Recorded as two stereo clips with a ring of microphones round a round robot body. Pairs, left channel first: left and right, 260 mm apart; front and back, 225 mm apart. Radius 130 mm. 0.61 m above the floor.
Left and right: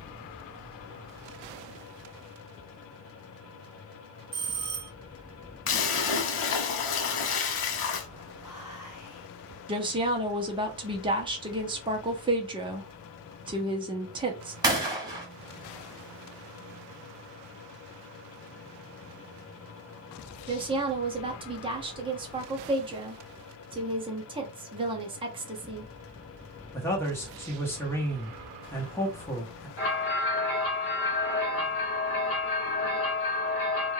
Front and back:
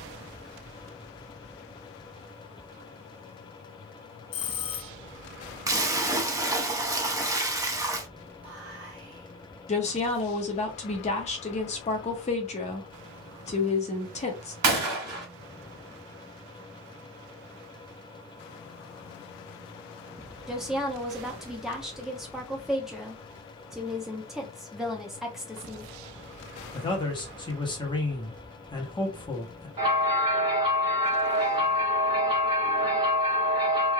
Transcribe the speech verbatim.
Josiana was about to be dashed against Barkilphedro to his intense Josiana was about to be dashed against Barkilphedro to his intense villainous ecstasy. With others, she was serene and hopeful.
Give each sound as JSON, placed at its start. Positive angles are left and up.
{"t": 4.3, "sound": "a bell", "azimuth_deg": -20, "distance_m": 0.6}
{"t": 5.7, "sound": "a splash", "azimuth_deg": 110, "distance_m": 0.6}
{"t": 8.4, "sound": "whispering", "azimuth_deg": -165, "distance_m": 1.8}
{"t": 9.7, "sound": "a woman speaking", "azimuth_deg": -35, "distance_m": 0.7}
{"t": 14.6, "sound": "a gunshot", "azimuth_deg": -165, "distance_m": 1.1}
{"t": 20.5, "sound": "a woman speaking", "azimuth_deg": -95, "distance_m": 0.6}
{"t": 26.7, "sound": "a man speaking", "azimuth_deg": 25, "distance_m": 1.0}
{"t": 29.8, "sound": "a bell", "azimuth_deg": 120, "distance_m": 1.8}